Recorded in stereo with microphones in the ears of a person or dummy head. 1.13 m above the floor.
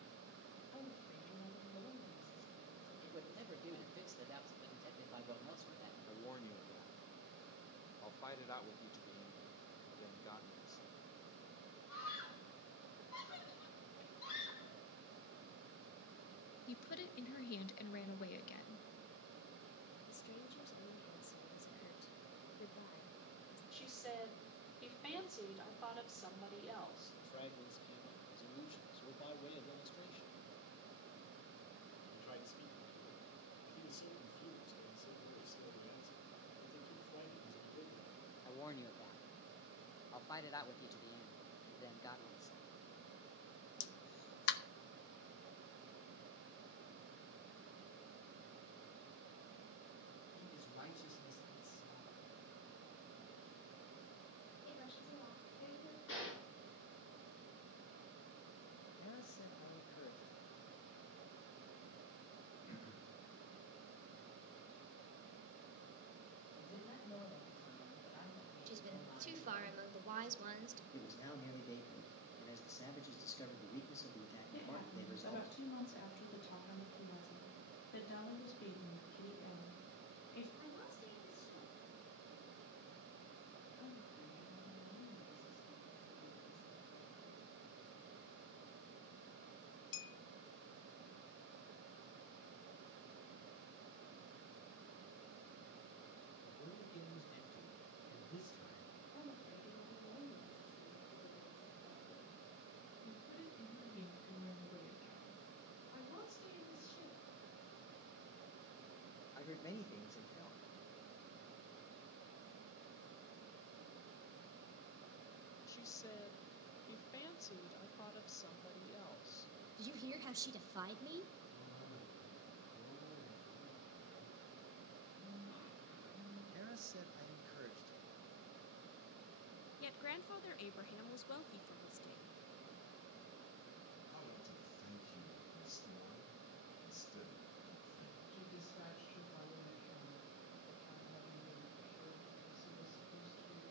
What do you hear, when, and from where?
0.7 s a woman speaking: 45° left (ahead or behind), 4.5 m
3.0 s a man speaking: 20° right (ahead or behind), 1.8 m
6.1 s a man speaking: 15° left (ahead or behind), 0.9 m
11.9 s a scream: 75° left (ahead or behind), 5 m
16.7 s a woman speaking: 50° left (ahead or behind), 1.0 m
20.1 s a woman speaking: 55° left (ahead or behind), 1.4 m
23.7 s a woman speaking: 5° right (ahead or behind), 3 m
27.2 s a man speaking: 30° left (ahead or behind), 1.8 m
32.1 s a man speaking: 90° left, 3 m
38.5 s a man speaking: 15° left (ahead or behind), 0.7 m
43.8 s a pop: 60° left (ahead or behind), 0.8 m
50.3 s a man speaking: 70° left (ahead or behind), 7 m
54.6 s a woman speaking: 60° left (ahead or behind), 4.5 m
56.1 s a gunshot: 70° left (ahead or behind), 10 m
59.0 s a man speaking: 85° left, 0.8 m
62.7 s throat clearing: 75° left (ahead or behind), 5.5 m
66.6 s a woman speaking: 30° left (ahead or behind), 5.5 m
68.7 s a woman speaking: 40° right (ahead or behind), 1.5 m
70.9 s a man speaking: 20° left (ahead or behind), 1.7 m
74.5 s a woman speaking: 60° left (ahead or behind), 3 m
80.6 s a woman speaking: 80° left, 9 m
83.8 s a woman speaking: 55° left (ahead or behind), 8.5 m
89.9 s a clink: 70° left (ahead or behind), 0.7 m
96.4 s a man speaking: 35° left (ahead or behind), 9.5 m
99.1 s a woman speaking: 35° left (ahead or behind), 3.5 m
103.0 s a woman speaking: 55° left (ahead or behind), 9.5 m
105.9 s a woman speaking: 70° left (ahead or behind), 9.5 m
109.3 s a man speaking: 15° left (ahead or behind), 1.6 m
115.7 s a woman speaking: 20° left (ahead or behind), 1.0 m
119.8 s a woman speaking: 15° right (ahead or behind), 1.1 m
121.5 s a cough: 75° left (ahead or behind), 9 m
125.2 s a phone buzzing: 65° left (ahead or behind), 8 m
126.5 s a man speaking: 60° right (ahead or behind), 0.9 m
129.8 s a woman speaking: 75° left (ahead or behind), 0.6 m
134.1 s a man speaking: 85° left, 5.5 m
138.3 s a woman speaking: 40° left (ahead or behind), 4 m